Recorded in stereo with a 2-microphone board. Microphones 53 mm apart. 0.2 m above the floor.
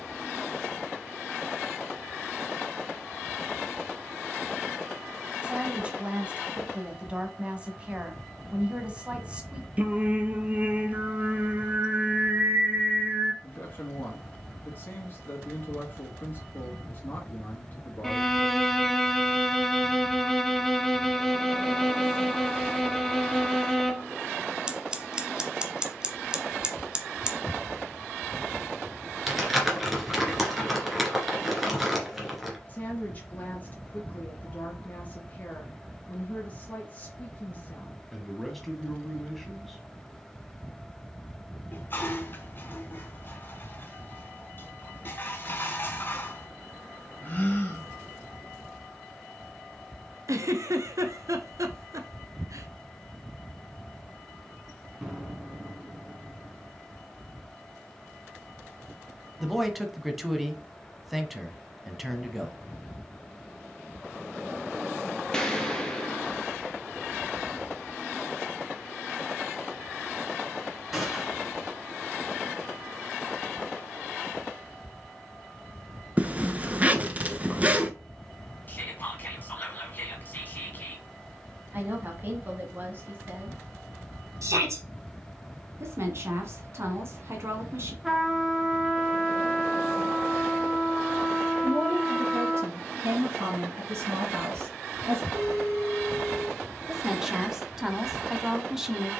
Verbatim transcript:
Savage glanced quickly at the dark mass of hair when he heard a slight squeak. Objection one. It seems that the intellectual principle is not joined to the body. Sandridge glanced quickly at the dark mass of hair when he heard a slight squeaking sound. And the rest of your relations? The boy took the gratuity, thanked her, and turned to go. I know how painful it was, he said. Shit! This meant shafts, tunnels, hydraulic machines. The morning of the thirteenth came upon them at the small house as this meant shafts, tunnels, hydraulic machinery.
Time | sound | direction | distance
5.4 | a woman speaking | 20° right (ahead or behind) | 1.6 m
9.8 | singing | 25° right (ahead or behind) | 1.0 m
13.4 | a man speaking | 35° left (ahead or behind) | 3.5 m
18.0 | a violin | 5° left (ahead or behind) | 0.7 m
24.7 | scissors | 15° right (ahead or behind) | 1.0 m
29.3 | crumpling | centre (ahead or behind) | 2.5 m
32.7 | a woman speaking | 30° left (ahead or behind) | 3 m
38.1 | a man speaking | 5° left (ahead or behind) | 1.1 m
41.7 | dishes clattering | 40° left (ahead or behind) | 1.3 m
47.2 | a gasp | 35° left (ahead or behind) | 2 m
50.3 | a giggle | 70° right (ahead or behind) | 0.9 m
55.0 | an explosion | 5° right (ahead or behind) | 2.5 m
59.4 | a man speaking | centre (ahead or behind) | 1.2 m
65.3 | an explosion | 10° left (ahead or behind) | 1.4 m
70.9 | a gunshot | centre (ahead or behind) | 3 m
76.2 | a zipper | 25° right (ahead or behind) | 0.9 m
78.7 | whispering | 35° left (ahead or behind) | 1.9 m
81.7 | a woman speaking | 35° right (ahead or behind) | 1.6 m
84.4 | a shout | 65° right (ahead or behind) | 4 m
85.8 | a woman speaking | 50° right (ahead or behind) | 2 m
88.0 | a trumpet | 5° right (ahead or behind) | 1.6 m
91.6 | a woman speaking | 45° right (ahead or behind) | 3 m
95.3 | a phone ringing | 55° right (ahead or behind) | 3.5 m
96.9 | a woman speaking | 10° right (ahead or behind) | 1.0 m